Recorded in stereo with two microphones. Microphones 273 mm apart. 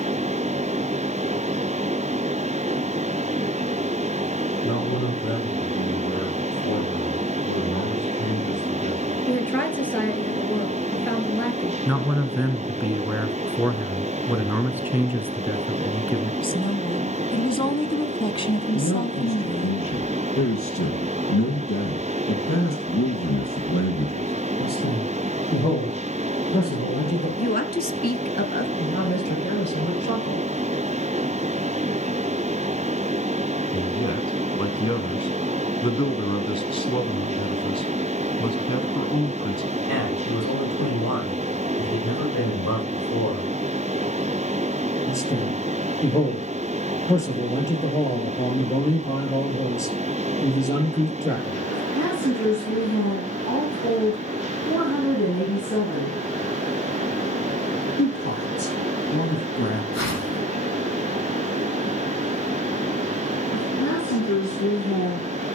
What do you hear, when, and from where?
4.6 s a man speaking: 30° left (ahead or behind), 8 m
9.3 s a woman speaking: 5° left (ahead or behind), 2.5 m
11.8 s a man speaking: 5° right (ahead or behind), 1.4 m
16.4 s a woman speaking: 20° left (ahead or behind), 1.1 m
18.7 s a man speaking: 55° left (ahead or behind), 2 m
24.6 s a man speaking: 35° left (ahead or behind), 6 m
27.4 s a woman speaking: 35° left (ahead or behind), 1.2 m
28.8 s a woman speaking: 40° left (ahead or behind), 6 m
33.7 s a man speaking: 20° left (ahead or behind), 1.2 m
39.9 s a man speaking: 60° left (ahead or behind), 8.5 m
45.1 s a man speaking: 10° left (ahead or behind), 3 m
51.7 s a woman speaking: 45° left (ahead or behind), 8.5 m
58.0 s a woman speaking: 40° left (ahead or behind), 1.9 m
59.9 s a whoosh: 70° left (ahead or behind), 4.5 m
63.5 s a woman speaking: 75° left (ahead or behind), 5.5 m